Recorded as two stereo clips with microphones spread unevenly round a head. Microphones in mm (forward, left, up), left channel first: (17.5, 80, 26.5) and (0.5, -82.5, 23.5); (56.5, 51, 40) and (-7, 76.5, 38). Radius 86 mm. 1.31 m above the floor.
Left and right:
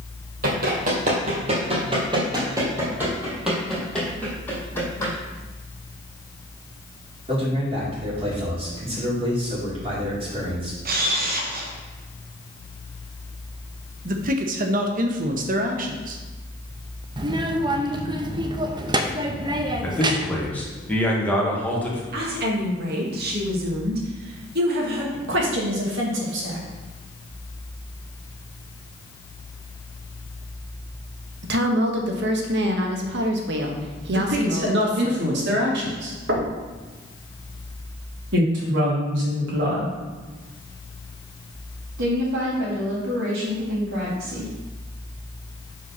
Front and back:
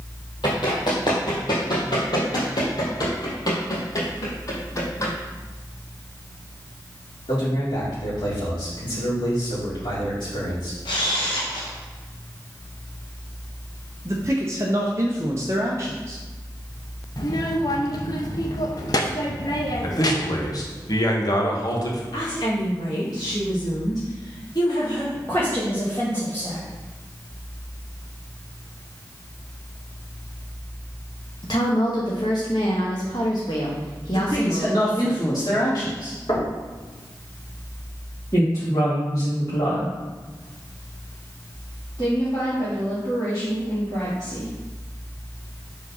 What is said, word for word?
Filtering right back to their playfellows, considerably sobered by their experience. The pickets had not influenced their actions. No one, because people don't play it. At this place, the Angara halted. At any rate, she resumed, you have heard. Question is offensive, sir. Tom welded the first man on his potter's wheel. He the pickets had not influenced their actions. It runs in blood. Dignified by deliberation and privacy.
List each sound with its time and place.
0.4 s running footsteps: 70° right, 2.5 m; by 5.1 s 15° left, 3 m
7.3 s a man speaking: 40° right, 2.5 m
10.8 s a camera shutter: 60° right, 0.9 m
14.1 s a man speaking: 140° right, 0.9 m
17.2 s a child speaking: 40° right, 0.6 m
19.8 s a man speaking: 5° left, 1.7 m
22.1 s a woman speaking: 65° right, 1.9 m
25.1 s a woman speaking: 90° right, 1.7 m
31.4 s a woman speaking: 75° right, 1.2 m
34.1 s a man speaking: 75° right, 2.0 m
36.3 s knocking: 80° right, 1.5 m
38.3 s a woman speaking: 85° right, 2.5 m
42.0 s a woman speaking: 85° right, 2.5 m